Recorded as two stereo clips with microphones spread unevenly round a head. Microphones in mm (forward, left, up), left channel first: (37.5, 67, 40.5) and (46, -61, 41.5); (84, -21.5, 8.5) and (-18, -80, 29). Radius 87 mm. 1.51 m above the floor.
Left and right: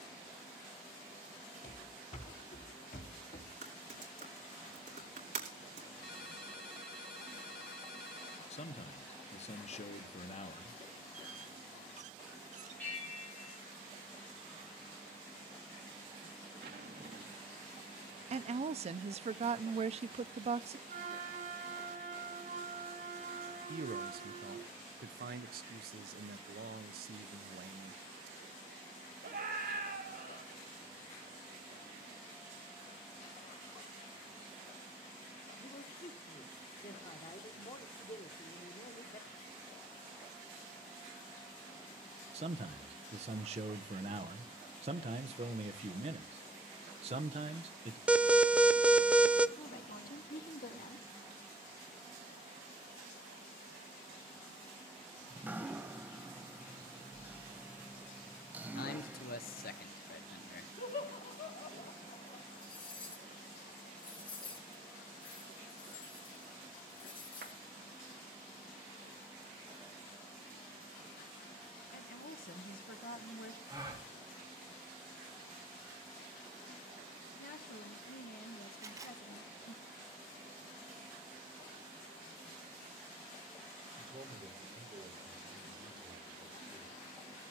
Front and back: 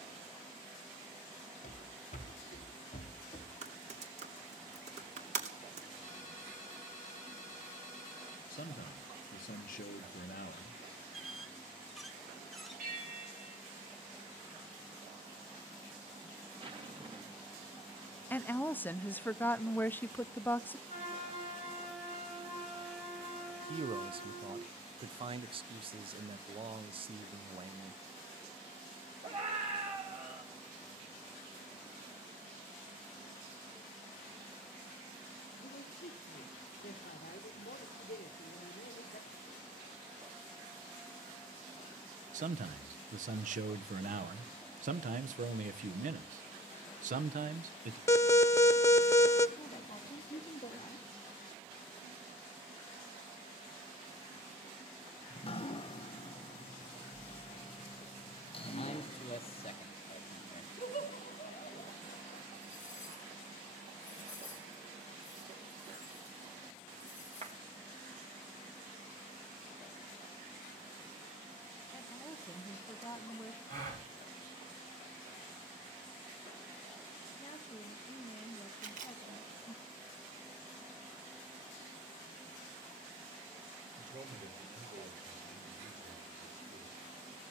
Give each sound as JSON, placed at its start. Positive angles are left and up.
{"t": 1.6, "sound": "running footsteps", "azimuth_deg": 60, "distance_m": 2.0}
{"t": 3.6, "sound": "typing on a keyboard", "azimuth_deg": -130, "distance_m": 3.0}
{"t": 6.0, "sound": "a ringtone", "azimuth_deg": 130, "distance_m": 2.0}
{"t": 8.5, "sound": "a man speaking", "azimuth_deg": 60, "distance_m": 0.9}
{"t": 11.1, "sound": "a squeak", "azimuth_deg": -65, "distance_m": 0.8}
{"t": 12.8, "sound": "a bell", "azimuth_deg": 175, "distance_m": 2.5}
{"t": 16.5, "sound": "a zipper", "azimuth_deg": -105, "distance_m": 1.9}
{"t": 18.3, "sound": "a woman speaking", "azimuth_deg": -45, "distance_m": 0.6}
{"t": 20.9, "sound": "a flute", "azimuth_deg": -125, "distance_m": 7.0}
{"t": 23.7, "sound": "a man speaking", "azimuth_deg": -105, "distance_m": 0.7}
{"t": 29.2, "sound": "a scream", "azimuth_deg": -115, "distance_m": 7.5}
{"t": 35.6, "sound": "a woman speaking", "azimuth_deg": 50, "distance_m": 1.2}
{"t": 42.3, "sound": "a man speaking", "azimuth_deg": -140, "distance_m": 0.8}
{"t": 48.1, "sound": "an alarm", "azimuth_deg": -10, "distance_m": 1.1}
{"t": 49.6, "sound": "a woman speaking", "azimuth_deg": 100, "distance_m": 3.0}
{"t": 55.3, "sound": "dripping", "azimuth_deg": -10, "distance_m": 1.0}
{"t": 58.8, "sound": "a man speaking", "azimuth_deg": 90, "distance_m": 0.8}
{"t": 60.8, "sound": "laughter", "azimuth_deg": 85, "distance_m": 3.0}
{"t": 62.5, "sound": "cutlery clinking", "azimuth_deg": 130, "distance_m": 3.5}
{"t": 67.4, "sound": "a clap", "azimuth_deg": -120, "distance_m": 2.5}
{"t": 71.9, "sound": "a woman speaking", "azimuth_deg": 110, "distance_m": 1.1}
{"t": 73.7, "sound": "a gasp", "azimuth_deg": -155, "distance_m": 4.0}
{"t": 77.4, "sound": "a woman speaking", "azimuth_deg": 100, "distance_m": 1.1}
{"t": 78.8, "sound": "a camera shutter", "azimuth_deg": -160, "distance_m": 1.9}
{"t": 84.0, "sound": "a man speaking", "azimuth_deg": -150, "distance_m": 5.0}